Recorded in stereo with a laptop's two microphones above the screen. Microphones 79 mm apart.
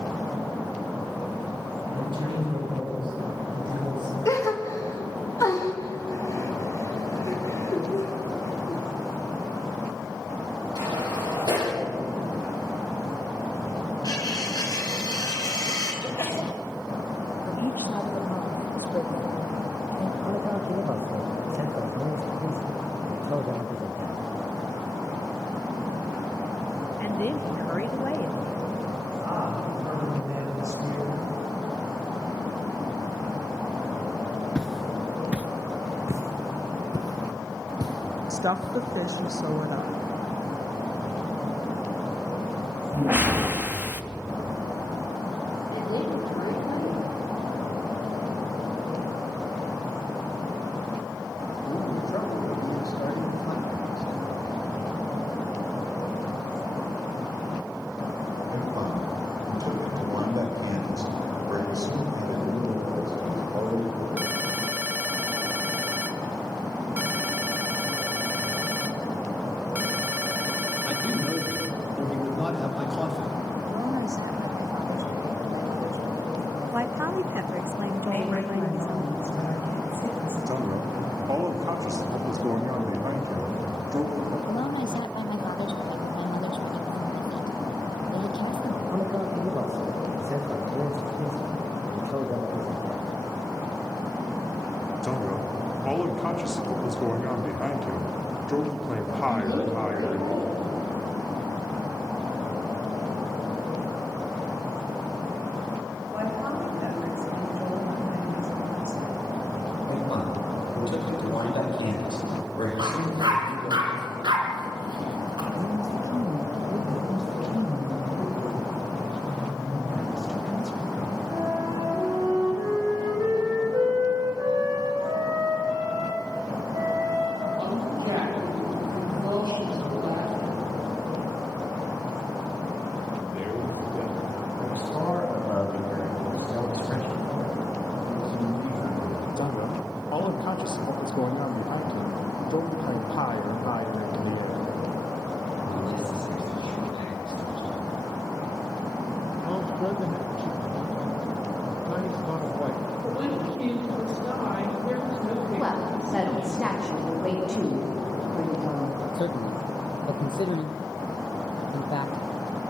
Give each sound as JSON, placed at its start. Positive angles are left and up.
{"t": 1.9, "sound": "a man speaking", "side_deg": -85, "distance_m": 10.0}
{"t": 4.2, "sound": "a gasp", "side_deg": 40, "distance_m": 2.5}
{"t": 10.8, "sound": "a sliding door", "side_deg": -60, "distance_m": 9.0}
{"t": 14.0, "sound": "cutlery clinking", "side_deg": 50, "distance_m": 4.5}
{"t": 16.0, "sound": "a sneeze", "side_deg": 30, "distance_m": 2.5}
{"t": 17.4, "sound": "a woman speaking", "side_deg": 20, "distance_m": 1.7}
{"t": 20.2, "sound": "a man speaking", "side_deg": -35, "distance_m": 1.0}
{"t": 27.0, "sound": "a woman speaking", "side_deg": 25, "distance_m": 0.6}
{"t": 29.2, "sound": "a man speaking", "side_deg": -40, "distance_m": 6.0}
{"t": 34.5, "sound": "footsteps", "side_deg": 10, "distance_m": 1.0}
{"t": 38.3, "sound": "a woman speaking", "side_deg": -50, "distance_m": 1.1}
{"t": 42.9, "sound": "a whoosh", "side_deg": -25, "distance_m": 0.6}
{"t": 45.7, "sound": "a woman speaking", "side_deg": 60, "distance_m": 2.5}
{"t": 51.6, "sound": "a man speaking", "side_deg": 55, "distance_m": 2.5}
{"t": 58.5, "sound": "a man speaking", "side_deg": -55, "distance_m": 4.5}
{"t": 64.2, "sound": "a ringtone", "side_deg": -20, "distance_m": 0.9}
{"t": 70.8, "sound": "a man speaking", "side_deg": -5, "distance_m": 1.8}
{"t": 73.6, "sound": "a woman speaking", "side_deg": -45, "distance_m": 1.5}
{"t": 76.7, "sound": "a woman speaking", "side_deg": -30, "distance_m": 0.5}
{"t": 78.0, "sound": "a woman speaking", "side_deg": 30, "distance_m": 6.5}
{"t": 80.5, "sound": "a man speaking", "side_deg": -45, "distance_m": 1.8}
{"t": 84.5, "sound": "a woman speaking", "side_deg": 70, "distance_m": 1.1}
{"t": 88.9, "sound": "a man speaking", "side_deg": -35, "distance_m": 1.3}
{"t": 95.0, "sound": "a man speaking", "side_deg": 5, "distance_m": 2.5}
{"t": 99.3, "sound": "a woman speaking", "side_deg": -60, "distance_m": 8.5}
{"t": 106.1, "sound": "a woman speaking", "side_deg": -30, "distance_m": 6.0}
{"t": 109.9, "sound": "a man speaking", "side_deg": 70, "distance_m": 4.5}
{"t": 112.8, "sound": "a dog barking", "side_deg": -65, "distance_m": 3.0}
{"t": 115.5, "sound": "a woman speaking", "side_deg": -45, "distance_m": 1.2}
{"t": 116.8, "sound": "a woman speaking", "side_deg": -10, "distance_m": 6.0}
{"t": 121.3, "sound": "a flute", "side_deg": -55, "distance_m": 3.5}
{"t": 127.6, "sound": "a woman speaking", "side_deg": -65, "distance_m": 7.0}
{"t": 133.2, "sound": "a man speaking", "side_deg": -25, "distance_m": 3.0}
{"t": 134.6, "sound": "a man speaking", "side_deg": 15, "distance_m": 8.5}
{"t": 138.0, "sound": "a man speaking", "side_deg": -75, "distance_m": 6.5}
{"t": 139.4, "sound": "a man speaking", "side_deg": 70, "distance_m": 1.6}
{"t": 145.7, "sound": "a man speaking", "side_deg": 85, "distance_m": 3.0}
{"t": 149.4, "sound": "a man speaking", "side_deg": 10, "distance_m": 1.2}
{"t": 153.0, "sound": "a woman speaking", "side_deg": -15, "distance_m": 4.5}
{"t": 155.6, "sound": "a woman speaking", "side_deg": 5, "distance_m": 2.0}
{"t": 159.1, "sound": "a man speaking", "side_deg": 80, "distance_m": 0.5}